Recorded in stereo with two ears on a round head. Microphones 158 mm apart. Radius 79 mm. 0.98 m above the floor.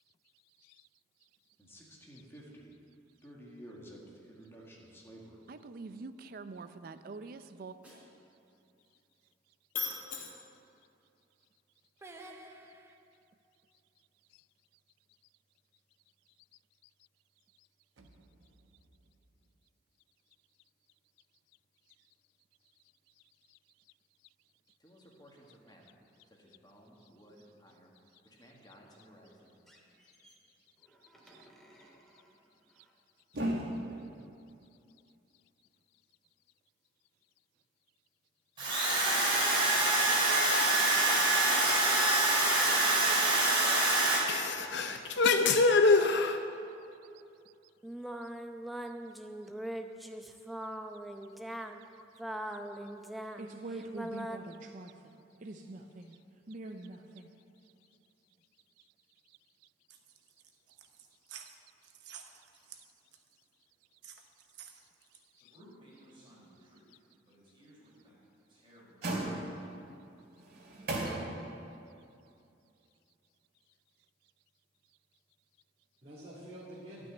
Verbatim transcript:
In sixteen fifty, thirty years after the introduction of slavery. I believe you care more for that odious Volk. Tools or portions of matter, such as bone, wood, iron, which man giants and horizons. My London Bridge is falling down, falling down. It's way too big on a trifle. It is nothing, mere nothing. The group made for Simon Tree, but its ears were back, terrible. Lass er fährt again.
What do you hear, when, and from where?
1.6 s a man speaking: 15° left (ahead or behind), 2 m
5.5 s a woman speaking: 50° right (ahead or behind), 0.5 m
7.8 s a snare drum: 5° right (ahead or behind), 4 m
9.8 s breaking glass: 50° left (ahead or behind), 2 m
12.0 s singing: 15° right (ahead or behind), 0.9 m
18.0 s an explosion: 75° right (ahead or behind), 1.1 m
24.8 s a man speaking: 25° left (ahead or behind), 1.9 m
29.7 s a squeak: centre (ahead or behind), 1.6 m
33.3 s a thud: 60° right (ahead or behind), 3 m
38.6 s a drill: 25° right (ahead or behind), 3.5 m
44.3 s a sneeze: 70° left (ahead or behind), 0.6 m
47.8 s singing: centre (ahead or behind), 0.5 m
53.4 s a woman speaking: 45° right (ahead or behind), 0.6 m
59.9 s tearing paper: 65° right (ahead or behind), 1.1 m
65.4 s a man speaking: 25° right (ahead or behind), 4.5 m
69.0 s a door slam: 60° right (ahead or behind), 3 m
76.0 s a man speaking: 35° right (ahead or behind), 2.5 m